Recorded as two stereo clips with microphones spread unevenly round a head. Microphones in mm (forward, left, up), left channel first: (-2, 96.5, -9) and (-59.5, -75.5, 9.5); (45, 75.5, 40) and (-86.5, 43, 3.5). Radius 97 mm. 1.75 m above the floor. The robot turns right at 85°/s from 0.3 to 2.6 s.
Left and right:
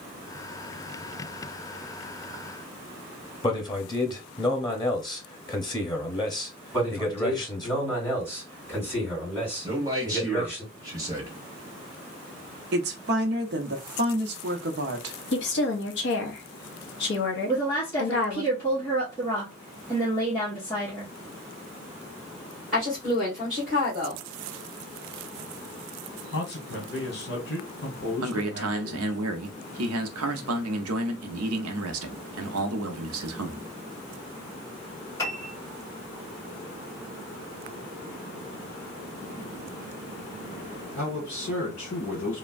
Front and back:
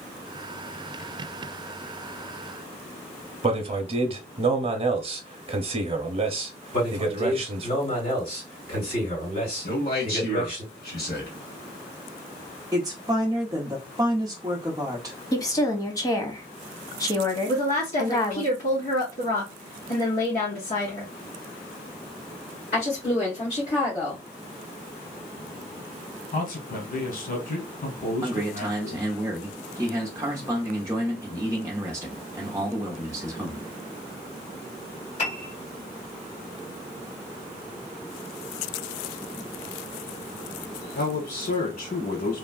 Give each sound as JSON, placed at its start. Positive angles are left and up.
{"t": 3.4, "sound": "a man speaking", "azimuth_deg": 140, "distance_m": 0.8}
{"t": 6.7, "sound": "a man speaking", "azimuth_deg": -10, "distance_m": 2.5}
{"t": 9.6, "sound": "a man speaking", "azimuth_deg": -35, "distance_m": 1.5}
{"t": 12.7, "sound": "a woman speaking", "azimuth_deg": -90, "distance_m": 0.7}
{"t": 15.3, "sound": "a woman speaking", "azimuth_deg": 60, "distance_m": 0.9}
{"t": 17.5, "sound": "a woman speaking", "azimuth_deg": -5, "distance_m": 1.1}
{"t": 22.7, "sound": "a woman speaking", "azimuth_deg": -15, "distance_m": 1.6}
{"t": 26.3, "sound": "a man speaking", "azimuth_deg": 30, "distance_m": 1.2}
{"t": 28.2, "sound": "a man speaking", "azimuth_deg": -90, "distance_m": 0.6}
{"t": 35.2, "sound": "a piano", "azimuth_deg": -5, "distance_m": 2.5}
{"t": 41.0, "sound": "a man speaking", "azimuth_deg": 30, "distance_m": 1.5}